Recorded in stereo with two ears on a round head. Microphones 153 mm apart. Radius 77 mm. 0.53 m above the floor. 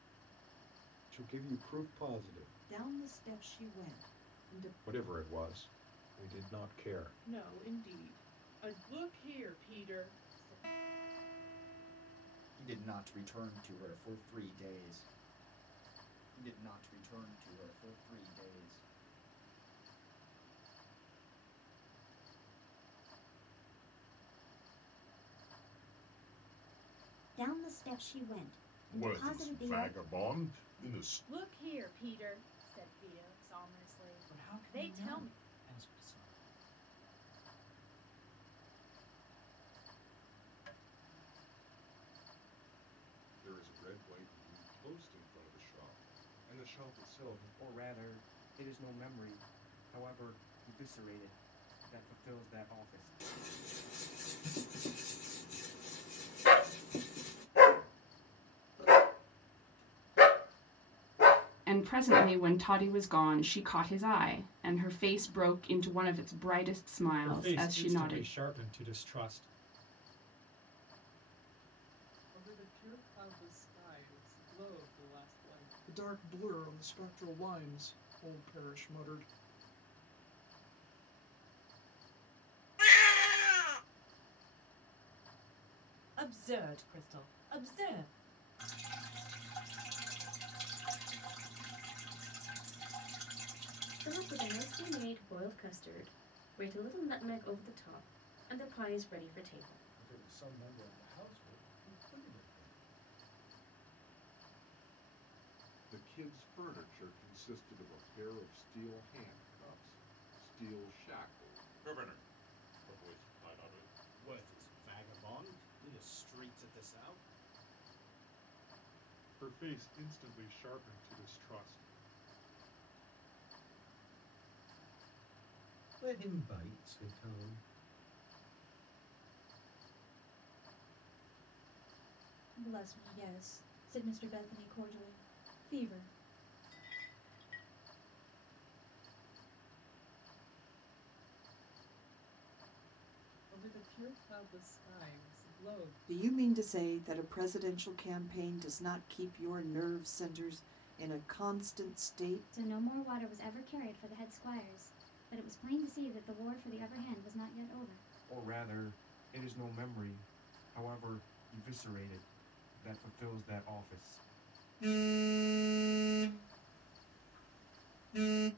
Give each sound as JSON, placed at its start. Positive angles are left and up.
{"t": 1.1, "sound": "a man speaking", "side_deg": -35, "distance_m": 0.8}
{"t": 2.7, "sound": "a woman speaking", "side_deg": 40, "distance_m": 1.4}
{"t": 4.9, "sound": "a man speaking", "side_deg": 5, "distance_m": 1.1}
{"t": 7.2, "sound": "a woman speaking", "side_deg": 50, "distance_m": 1.5}
{"t": 8.9, "sound": "a woman speaking", "side_deg": -40, "distance_m": 1.0}
{"t": 10.6, "sound": "a guitar", "side_deg": 15, "distance_m": 0.7}
{"t": 12.6, "sound": "a man speaking", "side_deg": -20, "distance_m": 1.0}
{"t": 16.4, "sound": "a man speaking", "side_deg": 5, "distance_m": 1.5}
{"t": 27.4, "sound": "a woman speaking", "side_deg": 35, "distance_m": 1.2}
{"t": 28.9, "sound": "a man speaking", "side_deg": 15, "distance_m": 0.7}
{"t": 31.3, "sound": "a woman speaking", "side_deg": -10, "distance_m": 0.7}
{"t": 34.3, "sound": "a man speaking", "side_deg": 45, "distance_m": 1.9}
{"t": 40.7, "sound": "tapping", "side_deg": 75, "distance_m": 1.0}
{"t": 43.4, "sound": "a man speaking", "side_deg": -10, "distance_m": 1.2}
{"t": 47.6, "sound": "a man speaking", "side_deg": 45, "distance_m": 1.3}
{"t": 53.2, "sound": "scissors", "side_deg": 45, "distance_m": 0.7}
{"t": 56.5, "sound": "a dog barking", "side_deg": 65, "distance_m": 0.8}
{"t": 61.7, "sound": "a woman speaking", "side_deg": 10, "distance_m": 1.2}
{"t": 67.2, "sound": "a man speaking", "side_deg": -35, "distance_m": 1.0}
{"t": 72.3, "sound": "a woman speaking", "side_deg": -20, "distance_m": 1.0}
{"t": 75.9, "sound": "a woman speaking", "side_deg": 40, "distance_m": 1.1}
{"t": 82.8, "sound": "a baby crying", "side_deg": 50, "distance_m": 0.9}
{"t": 86.2, "sound": "a woman speaking", "side_deg": -45, "distance_m": 1.0}
{"t": 88.6, "sound": "dripping", "side_deg": 0, "distance_m": 1.2}
{"t": 94.0, "sound": "a woman speaking", "side_deg": 45, "distance_m": 1.6}
{"t": 100.0, "sound": "a man speaking", "side_deg": 25, "distance_m": 1.4}
{"t": 105.9, "sound": "a man speaking", "side_deg": 40, "distance_m": 1.8}
{"t": 111.8, "sound": "a man speaking", "side_deg": -15, "distance_m": 1.1}
{"t": 114.2, "sound": "a man speaking", "side_deg": -30, "distance_m": 0.8}
{"t": 119.4, "sound": "a man speaking", "side_deg": 10, "distance_m": 0.8}
{"t": 126.0, "sound": "a man speaking", "side_deg": 50, "distance_m": 2.0}
{"t": 132.6, "sound": "a woman speaking", "side_deg": 40, "distance_m": 1.4}
{"t": 136.7, "sound": "a clink", "side_deg": 25, "distance_m": 0.5}
{"t": 143.5, "sound": "a woman speaking", "side_deg": 30, "distance_m": 1.2}
{"t": 146.1, "sound": "a woman speaking", "side_deg": -20, "distance_m": 0.6}
{"t": 152.5, "sound": "a woman speaking", "side_deg": 50, "distance_m": 1.3}
{"t": 158.3, "sound": "a man speaking", "side_deg": 45, "distance_m": 2.0}
{"t": 164.8, "sound": "a phone buzzing", "side_deg": 60, "distance_m": 1.7}